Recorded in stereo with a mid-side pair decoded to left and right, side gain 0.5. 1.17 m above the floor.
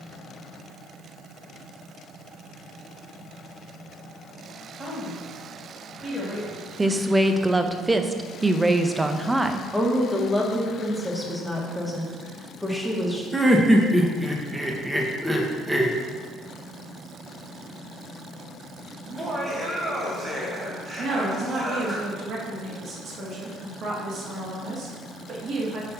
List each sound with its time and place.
4.8 s a woman speaking: 15° right, 1.8 m
6.8 s a woman speaking: 15° right, 0.6 m
9.7 s a woman speaking: 5° right, 1.5 m
13.3 s laughter: 10° right, 1.1 m
19.1 s laughter: 30° right, 2 m
21.0 s a woman speaking: 50° right, 1.6 m